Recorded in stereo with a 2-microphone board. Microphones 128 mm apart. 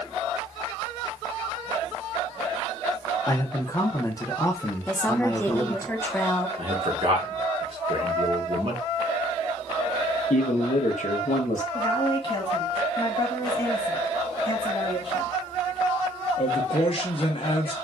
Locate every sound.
3.3 s a man speaking: 25° left (ahead or behind), 0.6 m
4.9 s a woman speaking: 15° left (ahead or behind), 0.7 m
6.6 s a man speaking: 45° right (ahead or behind), 0.9 m
10.3 s a man speaking: 80° left, 0.6 m
11.7 s a woman speaking: 40° left (ahead or behind), 1.3 m
16.4 s a man speaking: 45° left (ahead or behind), 0.7 m